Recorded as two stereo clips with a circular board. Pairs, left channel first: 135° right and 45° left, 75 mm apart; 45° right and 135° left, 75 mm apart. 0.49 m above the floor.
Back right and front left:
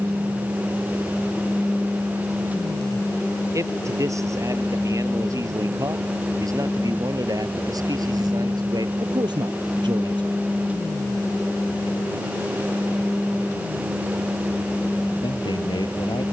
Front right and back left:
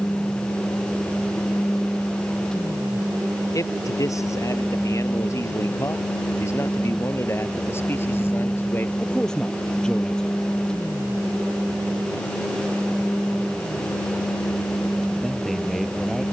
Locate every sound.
3.5 s a man speaking: straight ahead; by 8.9 s 15° left
9.0 s a man speaking: 35° left
15.2 s a man speaking: 135° right